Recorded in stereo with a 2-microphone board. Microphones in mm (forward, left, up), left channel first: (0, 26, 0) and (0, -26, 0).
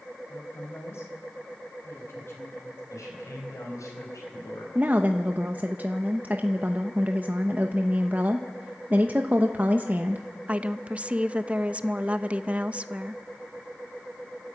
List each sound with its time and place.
0.3 s a woman speaking: 55° left (ahead or behind), 4 m; by 2.8 s 45° left (ahead or behind), 5.5 m
2.9 s a man speaking: 85° left, 5 m
4.8 s a woman speaking: 30° right (ahead or behind), 0.9 m
10.5 s a woman speaking: 25° right (ahead or behind), 0.7 m